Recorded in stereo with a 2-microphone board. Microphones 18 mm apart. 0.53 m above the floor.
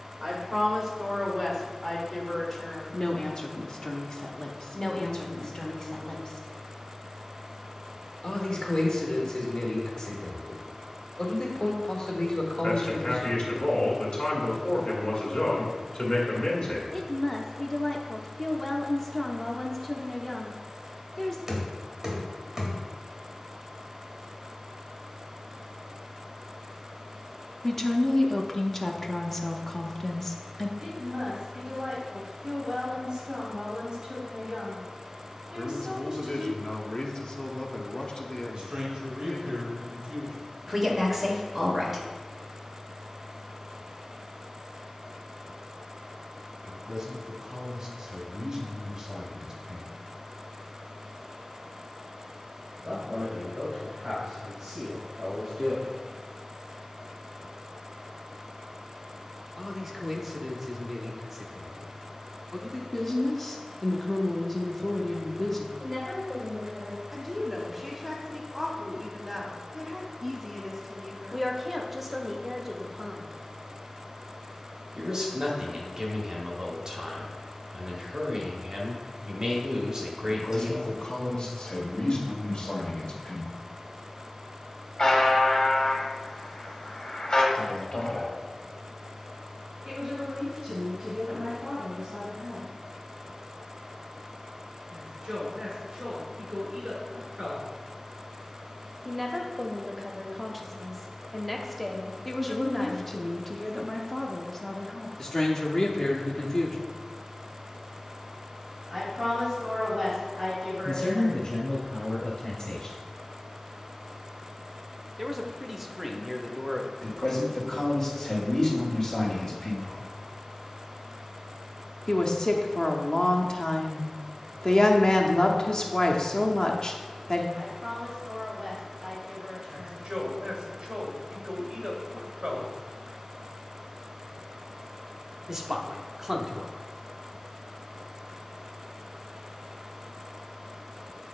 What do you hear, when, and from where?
0.2 s a woman speaking: 30° right (ahead or behind), 1.9 m; by 3.0 s 20° left (ahead or behind), 1.6 m
2.9 s a woman speaking: 40° left (ahead or behind), 0.8 m
4.7 s a woman speaking: 35° left (ahead or behind), 1.6 m
8.2 s a man speaking: 50° left (ahead or behind), 1.5 m
12.6 s a man speaking: 60° left (ahead or behind), 2 m
16.9 s a woman speaking: 15° left (ahead or behind), 0.6 m
21.5 s knocking: 30° right (ahead or behind), 1.6 m
27.6 s a woman speaking: 15° left (ahead or behind), 0.7 m
30.8 s a woman speaking: 35° right (ahead or behind), 2.5 m
35.5 s a man speaking: 45° left (ahead or behind), 0.9 m
38.5 s a man speaking: 55° right (ahead or behind), 2.5 m
40.7 s a woman speaking: 10° right (ahead or behind), 1.6 m
46.6 s a man speaking: 35° right (ahead or behind), 1.1 m
52.9 s a man speaking: 45° right (ahead or behind), 3 m
59.6 s a man speaking: 15° right (ahead or behind), 1.0 m
62.9 s a woman speaking: 10° left (ahead or behind), 0.8 m
65.8 s a woman speaking: 10° left (ahead or behind), 2.5 m
67.1 s a woman speaking: centre (ahead or behind), 1.2 m
71.3 s a woman speaking: 10° right (ahead or behind), 0.7 m
75.0 s a man speaking: 35° right (ahead or behind), 1.2 m
80.2 s a man speaking: 60° left (ahead or behind), 1.9 m
85.0 s a buzzer: 45° left (ahead or behind), 1.5 m
87.5 s a man speaking: 50° left (ahead or behind), 1.8 m
89.8 s a woman speaking: 50° right (ahead or behind), 3 m
94.9 s a man speaking: 55° right (ahead or behind), 1.7 m
99.0 s a woman speaking: centre (ahead or behind), 0.8 m
102.2 s a woman speaking: 10° left (ahead or behind), 0.7 m
105.2 s a man speaking: 30° left (ahead or behind), 0.7 m
108.9 s a woman speaking: 25° right (ahead or behind), 2.5 m
110.8 s a man speaking: 45° left (ahead or behind), 2 m
115.2 s a man speaking: 10° right (ahead or behind), 0.6 m
117.0 s a man speaking: 30° left (ahead or behind), 2 m
122.1 s a woman speaking: 35° left (ahead or behind), 0.7 m
127.5 s a woman speaking: 20° right (ahead or behind), 3 m
129.7 s a man speaking: 50° right (ahead or behind), 2.0 m
135.5 s a man speaking: 25° right (ahead or behind), 0.7 m